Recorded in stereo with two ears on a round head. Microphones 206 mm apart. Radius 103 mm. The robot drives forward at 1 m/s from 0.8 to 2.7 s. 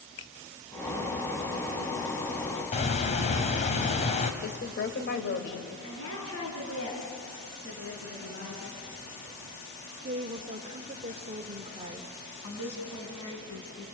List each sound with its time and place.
0.2 s a finger snap: 25° left (ahead or behind), 1.1 m
2.7 s a bird: 35° left (ahead or behind), 2 m
4.4 s a woman speaking: 45° left (ahead or behind), 2.5 m
5.8 s a woman speaking: 65° left (ahead or behind), 8 m
10.0 s a woman speaking: 30° right (ahead or behind), 1.6 m
12.4 s a woman speaking: 70° left (ahead or behind), 4.5 m